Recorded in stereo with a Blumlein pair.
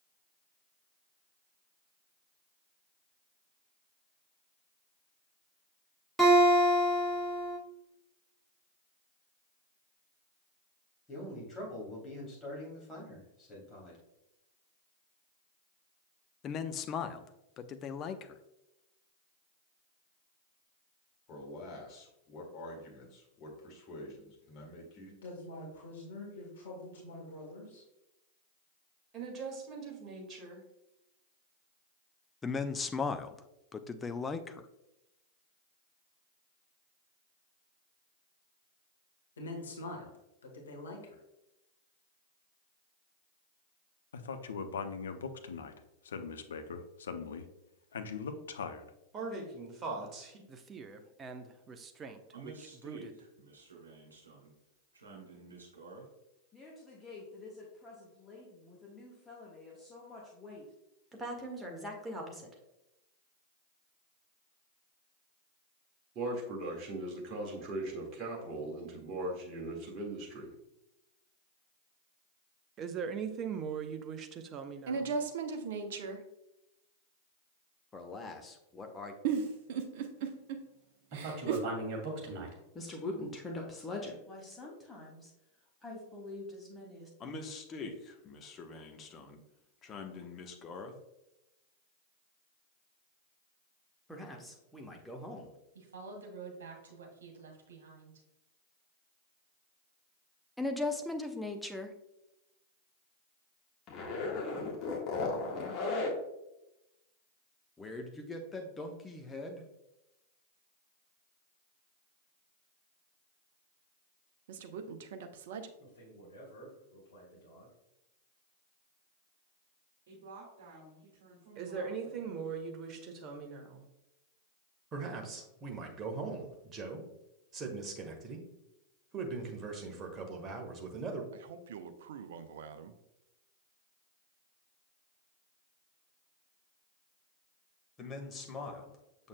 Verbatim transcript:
The only trouble will be in starting the fire, said Polly. The men smiled, but did they like her? Alas, what arguments, what persuasions can I make you? Does my prisoner give trouble to my brothers? An adjustment of nature. The men smiled, but did they like her? The men smiled, but did they like her? I thought you were binding your books tonight, said Miss Baker suddenly, and you looked tired. Heart-aching thoughts. He... The fear and restraint I'm which asleep, brooded. Mister Vane's son, chimed in Miss Garth. Near to the gate that is at present laden with a new felony of so much weight. The bathrooms are exactly opposite. Large production is the concentration of capital into large units of industry. Is there anything more you'd wish to tell me now? An adjustment of nature. For alas, what are you? I thought you were binding your books tonight. Mister Wooten turned up his ledger. Why, sometimes I've believed as many as... A mistake, Mister Vanstone, chimed in Miss Garth. Perhaps we might go home. He followed the road back to what he had left behind. An adjustment of nature. Where did you get that donkey head? Mister Wooten turned up his ledger. Nothing whatever, replied the dog. A block down, he turned from... Is there anything more you'd wish to tell me now? Perhaps we might go home, Joe, said Miss Schenectady, who had been conversing for a couple of hours with another. I hope you'll approve, Uncle Adam. The men smiled.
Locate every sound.
6.2 s a guitar: 5° right, 2 m
11.1 s a man speaking: 20° left, 3 m
16.4 s a man speaking: 30° left, 0.6 m
21.3 s a man speaking: 35° left, 2 m
25.2 s a woman speaking: 60° left, 1.9 m
29.1 s a woman speaking: 30° right, 2.0 m
32.4 s a man speaking: 15° left, 0.5 m
39.4 s a man speaking: 70° left, 1.3 m
44.1 s a man speaking: 65° left, 0.6 m
49.1 s a man speaking: 20° right, 1.7 m
50.5 s a man speaking: 25° right, 0.7 m
52.3 s a man speaking: 70° right, 2 m
56.5 s a woman speaking: 20° left, 1.4 m
61.1 s a woman speaking: 10° right, 1.7 m
66.2 s a man speaking: 30° right, 1.8 m
72.8 s a woman speaking: 30° right, 0.6 m
74.9 s a woman speaking: 60° right, 0.9 m
77.9 s a man speaking: 20° left, 1.0 m
79.2 s a giggle: 50° right, 0.7 m
81.1 s a man speaking: 35° right, 2.5 m
82.8 s a woman speaking: 20° left, 1.0 m
84.3 s a woman speaking: 5° left, 2.5 m
87.2 s a man speaking: 25° left, 1.0 m
94.1 s a man speaking: 5° left, 1.2 m
95.8 s a woman speaking: 65° right, 1.9 m
100.6 s a woman speaking: straight ahead, 0.7 m
103.9 s a zipper: 35° left, 1.5 m
107.8 s a man speaking: 15° left, 0.7 m
114.5 s a woman speaking: 55° right, 0.7 m
115.8 s a man speaking: 55° left, 2.5 m
120.1 s a woman speaking: 50° right, 1.9 m
121.5 s a woman speaking: 35° right, 1.3 m
124.9 s a man speaking: 25° right, 1.4 m
131.3 s a man speaking: 60° right, 0.5 m
138.0 s a man speaking: 20° left, 1.4 m